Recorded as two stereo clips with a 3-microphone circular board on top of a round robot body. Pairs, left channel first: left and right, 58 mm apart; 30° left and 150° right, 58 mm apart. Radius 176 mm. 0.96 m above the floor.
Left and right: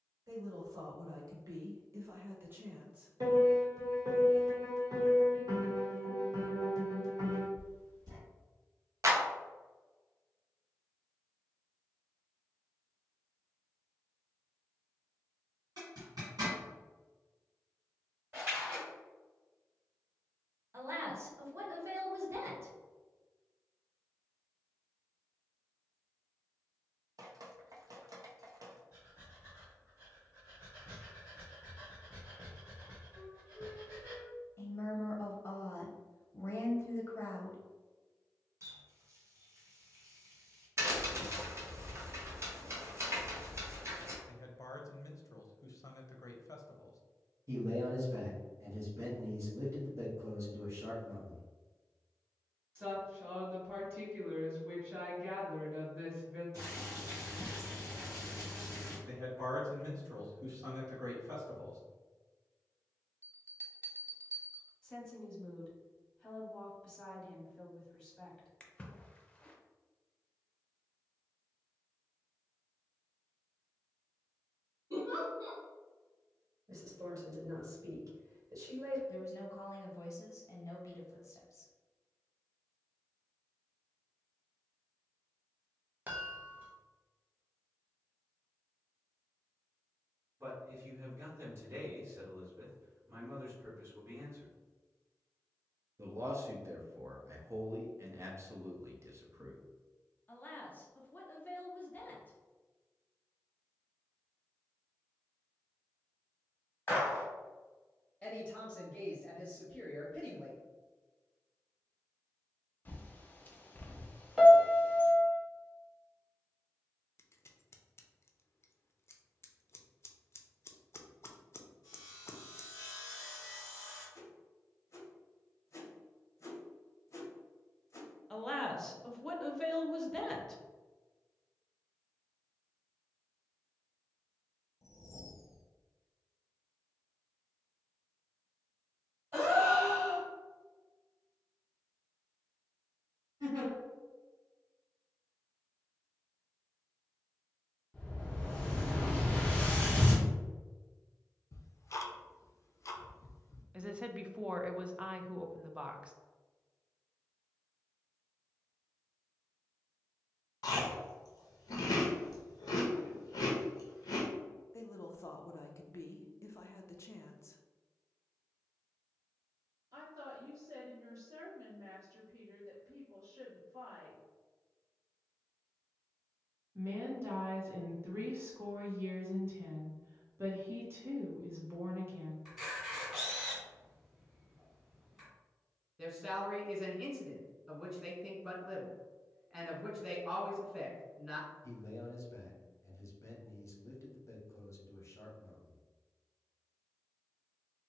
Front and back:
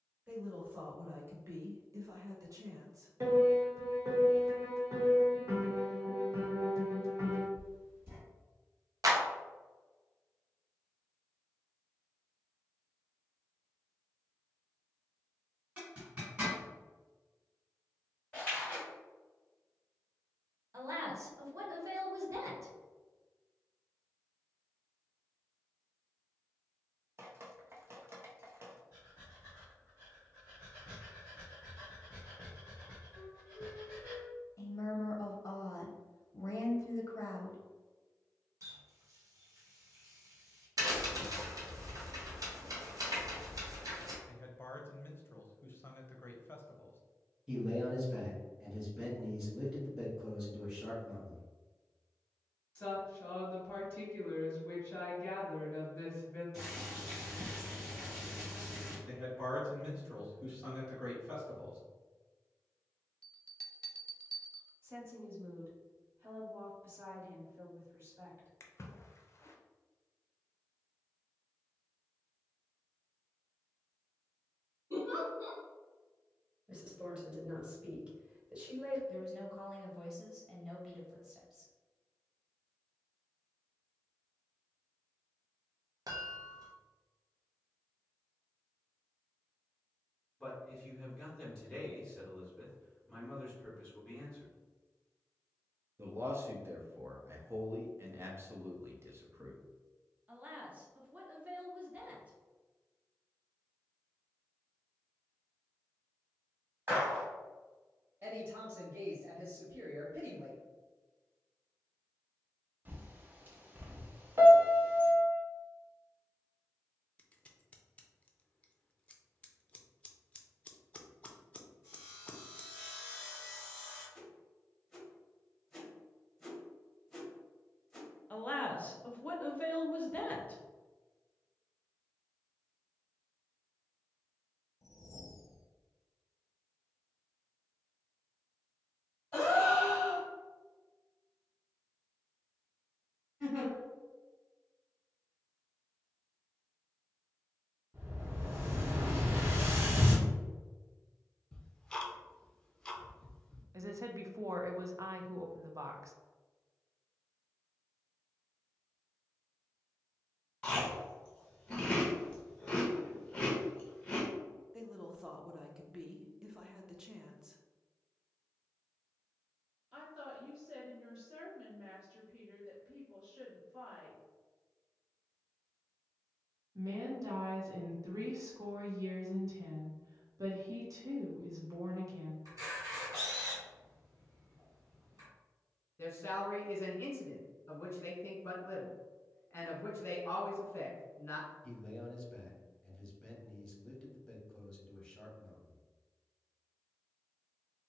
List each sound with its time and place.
0.3 s a woman speaking: 80° right, 1.4 m; by 3.1 s 165° right, 1.2 m
3.2 s a piano: 110° right, 0.9 m
7.6 s writing: 95° right, 1.4 m
9.0 s a clap: 130° right, 0.6 m
15.8 s a zipper: 85° right, 1.7 m
18.3 s a splash: 40° right, 1.3 m
20.7 s a woman speaking: 130° right, 1.1 m
27.2 s dripping: 105° right, 0.6 m
28.9 s breathing: 25° right, 0.6 m
33.2 s a flute: 15° right, 0.9 m
34.6 s a woman speaking: 45° left, 0.6 m
38.6 s a running tap: 125° right, 0.9 m
40.8 s a crack: 135° right, 0.8 m
44.3 s a man speaking: 75° left, 0.6 m
47.5 s a man speaking: 75° right, 1.0 m
52.8 s a woman speaking: 35° right, 1.4 m
56.5 s boiling: 65° right, 0.7 m
59.1 s a man speaking: 70° right, 1.4 m
63.2 s a bell: 90° left, 0.7 m
64.8 s a woman speaking: 170° left, 1.3 m
68.6 s a splash: 25° left, 0.7 m
74.9 s a giggle: 115° right, 1.0 m
76.7 s a woman speaking: 80° right, 1.6 m
79.1 s a woman speaking: 125° left, 1.1 m
86.1 s a chime: 155° right, 0.6 m
90.4 s a man speaking: 50° right, 1.2 m
96.0 s a man speaking: 115° right, 0.8 m
100.3 s a woman speaking: 145° left, 0.8 m
106.9 s a gunshot: 150° left, 1.2 m
108.2 s a woman speaking: 165° left, 1.1 m
112.8 s a bird: 150° left, 0.6 m
114.4 s a piano: 175° right, 1.0 m
117.2 s scissors: 90° left, 0.6 m
121.8 s sawing: 85° left, 0.6 m
124.2 s a whoosh: 110° left, 1.0 m
128.3 s a woman speaking: 15° left, 0.8 m
134.8 s a whoosh: 55° left, 0.5 m
139.3 s a gasp: 30° right, 1.4 m
143.4 s a giggle: 75° right, 1.6 m
147.9 s an explosion: 160° left, 0.8 m
151.5 s ticking: 100° left, 0.6 m
153.7 s a woman speaking: 160° right, 0.5 m
160.6 s chewing: 100° left, 0.5 m
164.7 s a woman speaking: 130° left, 0.5 m
169.9 s a woman speaking: 70° right, 1.3 m
176.8 s a woman speaking: 140° right, 0.8 m
182.4 s a camera shutter: straight behind, 1.5 m
186.0 s a man speaking: 15° right, 1.4 m
191.6 s a man speaking: 105° left, 1.0 m